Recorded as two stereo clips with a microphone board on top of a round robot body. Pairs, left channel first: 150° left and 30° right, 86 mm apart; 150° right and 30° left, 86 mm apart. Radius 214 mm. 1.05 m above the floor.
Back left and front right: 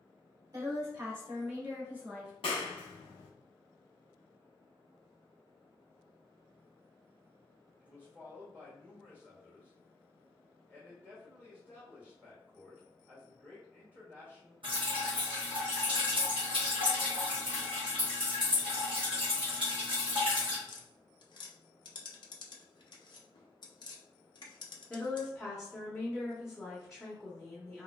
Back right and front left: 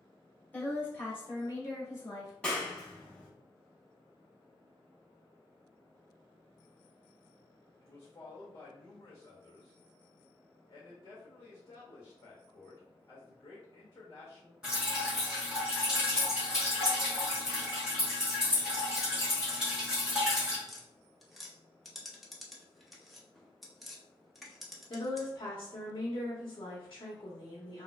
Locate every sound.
0.5 s a woman speaking: 75° right, 1.8 m; by 2.3 s 105° right, 2.5 m
2.4 s a clap: 130° left, 0.5 m
7.8 s a man speaking: 100° right, 1.8 m
14.6 s dripping: 50° right, 1.0 m
20.7 s tapping: 120° left, 0.9 m
24.9 s a woman speaking: 125° right, 1.1 m